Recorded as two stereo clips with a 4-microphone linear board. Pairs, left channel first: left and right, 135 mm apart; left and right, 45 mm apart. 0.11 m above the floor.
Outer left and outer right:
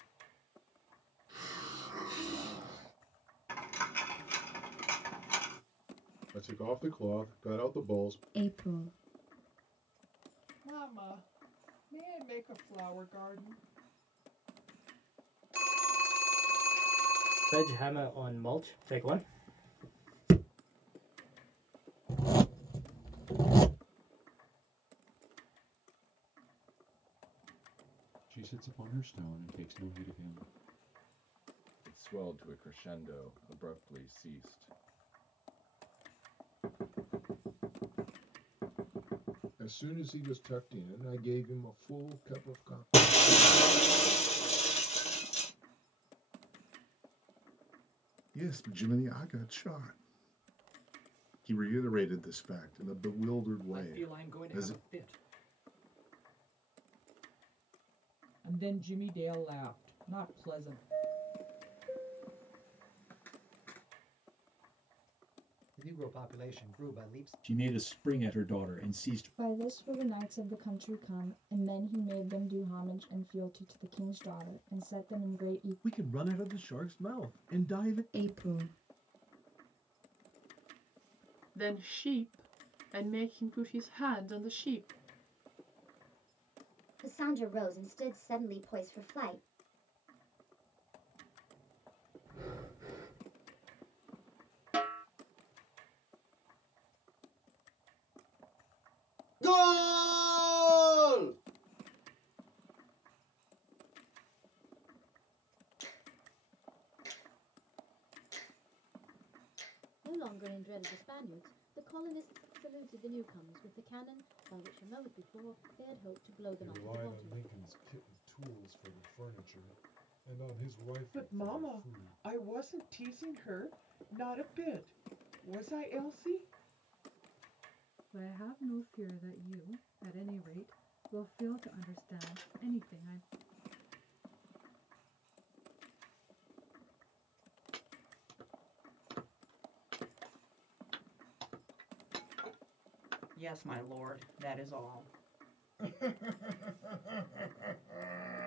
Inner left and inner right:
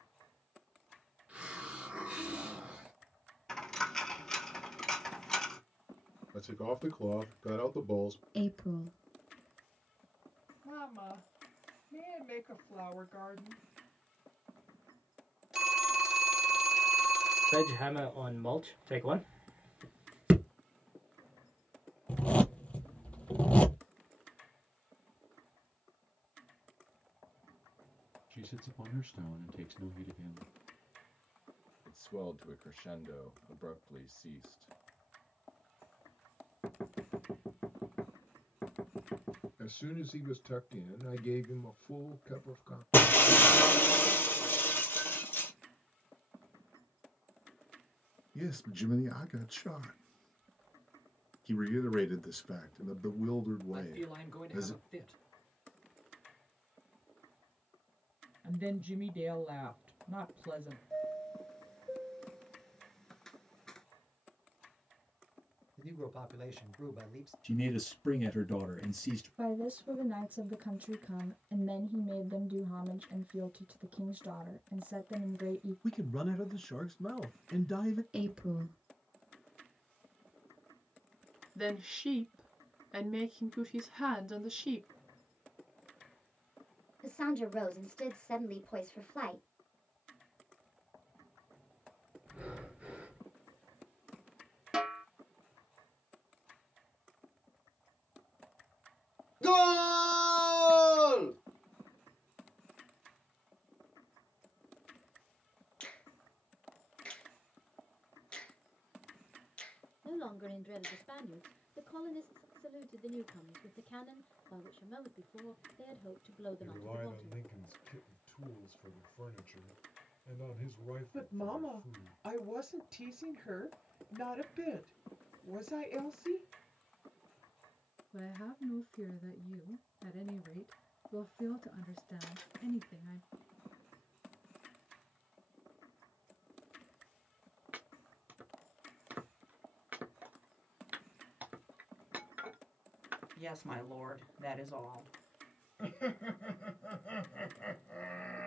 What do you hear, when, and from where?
1.3 s a hiss: 30° right (ahead or behind), 2.0 m
3.5 s a dropped coin: 15° left (ahead or behind), 1.0 m
6.3 s a man speaking: 10° left (ahead or behind), 1.5 m
8.3 s a woman speaking: 10° left (ahead or behind), 1.0 m
10.6 s a woman speaking: 40° left (ahead or behind), 1.8 m
15.5 s a phone ringing: 10° right (ahead or behind), 1.2 m
17.5 s hammering: 30° right (ahead or behind), 1.4 m
22.1 s a zipper: 30° left (ahead or behind), 0.7 m
28.3 s a man speaking: 25° right (ahead or behind), 1.6 m
31.9 s a man speaking: 15° left (ahead or behind), 1.3 m
36.6 s knocking: 30° left (ahead or behind), 1.0 m
39.6 s a man speaking: 35° left (ahead or behind), 2 m
42.9 s breaking glass: 55° left (ahead or behind), 1.1 m
48.4 s a man speaking: 5° left (ahead or behind), 1.1 m
53.7 s a man speaking: 15° left (ahead or behind), 2.0 m
58.4 s a woman speaking: 35° right (ahead or behind), 1.7 m
60.9 s a chime: 15° left (ahead or behind), 0.6 m
65.8 s a man speaking: 10° right (ahead or behind), 1.7 m
67.4 s a man speaking: 5° left (ahead or behind), 1.7 m
69.4 s a woman speaking: 35° right (ahead or behind), 1.5 m
75.8 s a man speaking: 10° left (ahead or behind), 1.1 m
78.1 s a woman speaking: 20° right (ahead or behind), 1.1 m
81.5 s a woman speaking: 10° right (ahead or behind), 1.3 m
87.0 s a woman speaking: 20° left (ahead or behind), 1.7 m
92.3 s breathing: 25° right (ahead or behind), 2 m
94.7 s a snare drum: 15° right (ahead or behind), 1.2 m
99.4 s a shout: 25° left (ahead or behind), 1.8 m
105.8 s a finger snap: 25° left (ahead or behind), 1.1 m
110.0 s a woman speaking: 30° left (ahead or behind), 1.6 m
116.6 s a man speaking: 35° left (ahead or behind), 1.8 m
121.1 s a woman speaking: 10° right (ahead or behind), 1.6 m
128.1 s a woman speaking: 15° left (ahead or behind), 1.2 m
132.2 s a camera shutter: 5° left (ahead or behind), 1.8 m
137.7 s chopping: 40° right (ahead or behind), 0.5 m
143.4 s a woman speaking: 5° right (ahead or behind), 1.8 m
145.8 s laughter: 30° left (ahead or behind), 2 m